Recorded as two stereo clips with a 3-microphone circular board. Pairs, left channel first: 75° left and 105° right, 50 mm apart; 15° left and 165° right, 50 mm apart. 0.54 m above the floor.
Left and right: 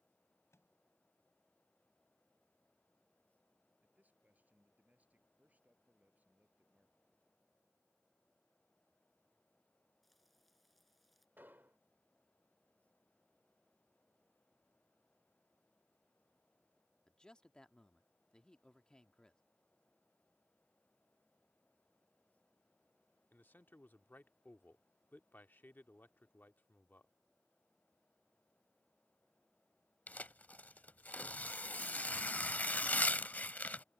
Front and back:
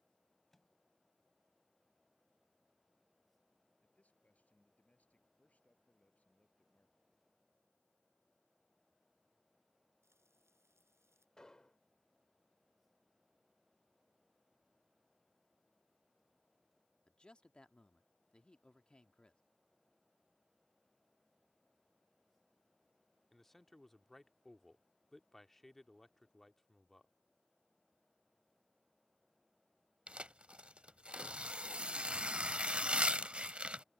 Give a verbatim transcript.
At this question, the domestic pursed up her lips and looked at Martha. But just at that moment, the heat overcame Chris. In the center was a bright oval, lit by shaded electric lights from above.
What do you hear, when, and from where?
0.5 s a microwave: 100° left
3.8 s a man speaking: 45° right
10.0 s frying: 165° left
11.4 s an explosion: 60° right
17.1 s a man speaking: 40° left
23.3 s a man speaking: 100° left
30.1 s tearing paper: 130° left